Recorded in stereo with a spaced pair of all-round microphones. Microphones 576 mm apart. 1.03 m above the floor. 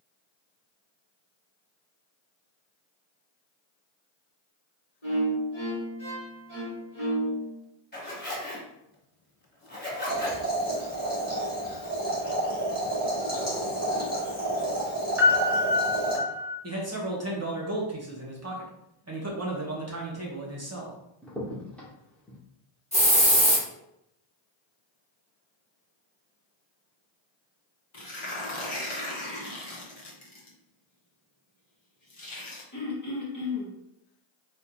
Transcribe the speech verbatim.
He had several ten dollar gold pieces in his pocket, and he put one of them on the tiny table in his cell.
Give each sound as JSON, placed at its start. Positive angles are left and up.
{"t": 5.0, "sound": "a violin", "side_deg": 50, "distance_m": 1.1}
{"t": 7.9, "sound": "a zipper", "side_deg": 20, "distance_m": 1.3}
{"t": 10.1, "sound": "boiling", "side_deg": -15, "distance_m": 1.7}
{"t": 15.2, "sound": "a piano", "side_deg": -5, "distance_m": 0.9}
{"t": 16.6, "sound": "a man speaking", "side_deg": -25, "distance_m": 1.0}
{"t": 21.2, "sound": "a crack", "side_deg": 0, "distance_m": 0.7}
{"t": 22.9, "sound": "a hiss", "side_deg": 10, "distance_m": 1.3}
{"t": 27.9, "sound": "tearing paper", "side_deg": 50, "distance_m": 0.9}
{"t": 32.7, "sound": "throat clearing", "side_deg": 30, "distance_m": 0.9}